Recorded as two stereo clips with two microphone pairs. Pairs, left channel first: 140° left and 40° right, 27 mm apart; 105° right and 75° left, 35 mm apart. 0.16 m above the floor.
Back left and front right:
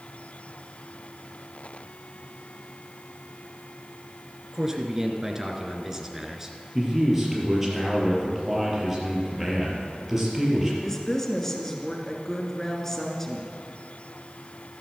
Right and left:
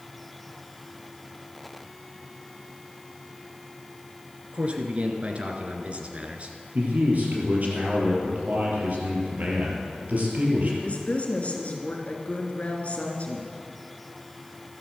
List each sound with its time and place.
4.5 s a man speaking: 30° left, 1.9 m
6.8 s a man speaking: 40° left, 5 m
10.8 s a woman speaking: 145° right, 2.5 m